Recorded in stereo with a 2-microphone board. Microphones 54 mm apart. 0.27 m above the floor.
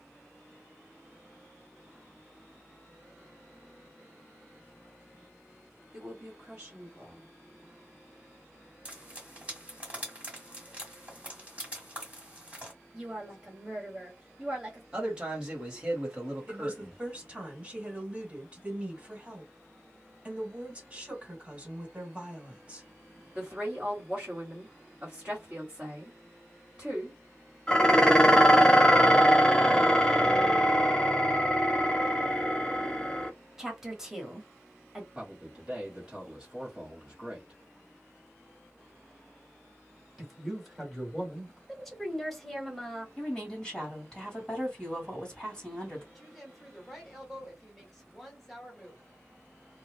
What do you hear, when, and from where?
5.9 s a woman speaking: 10° right (ahead or behind), 1.6 m; by 7.3 s 35° right (ahead or behind), 1.7 m
8.8 s frying: 25° right (ahead or behind), 2.0 m
12.9 s a woman speaking: 15° right (ahead or behind), 1.2 m
14.9 s a man speaking: 15° right (ahead or behind), 1.0 m
16.5 s a woman speaking: 25° right (ahead or behind), 1.7 m
23.4 s a woman speaking: 20° right (ahead or behind), 1.5 m
27.7 s dishes clattering: 15° left (ahead or behind), 0.6 m
33.6 s a woman speaking: 10° right (ahead or behind), 0.9 m
35.1 s a man speaking: 15° right (ahead or behind), 1.1 m
40.2 s a man speaking: centre (ahead or behind), 1.5 m
41.7 s a woman speaking: centre (ahead or behind), 1.0 m
43.2 s a woman speaking: 15° left (ahead or behind), 1.8 m
46.1 s a woman speaking: centre (ahead or behind), 1.5 m